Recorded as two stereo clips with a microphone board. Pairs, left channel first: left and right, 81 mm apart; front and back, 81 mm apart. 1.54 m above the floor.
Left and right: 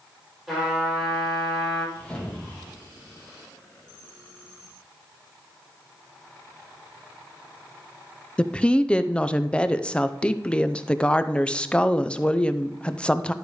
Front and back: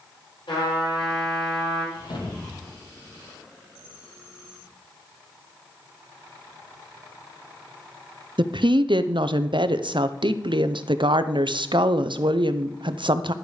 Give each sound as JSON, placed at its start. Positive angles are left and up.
{"t": 0.5, "sound": "a trumpet", "azimuth_deg": -5, "distance_m": 6.0}
{"t": 1.9, "sound": "a whoosh", "azimuth_deg": 10, "distance_m": 3.0}
{"t": 8.4, "sound": "a woman speaking", "azimuth_deg": 165, "distance_m": 0.6}